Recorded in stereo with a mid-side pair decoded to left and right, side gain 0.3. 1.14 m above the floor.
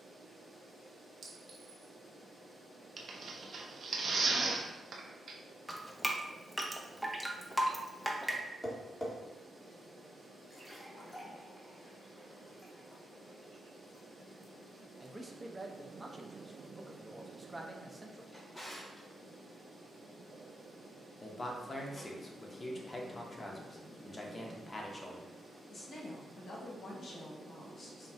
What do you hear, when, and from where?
1.2 s a clink: 65° right, 1.1 m
3.0 s tearing paper: 55° right, 0.8 m
5.7 s dripping: straight ahead, 0.7 m
8.6 s tapping: 15° left, 1.6 m
10.5 s a splash: 15° left, 2.0 m
15.0 s a man speaking: 15° right, 0.8 m
18.3 s a drawer: 20° left, 1.4 m
21.2 s a man speaking: 40° left, 0.9 m
25.7 s a woman speaking: 60° left, 1.4 m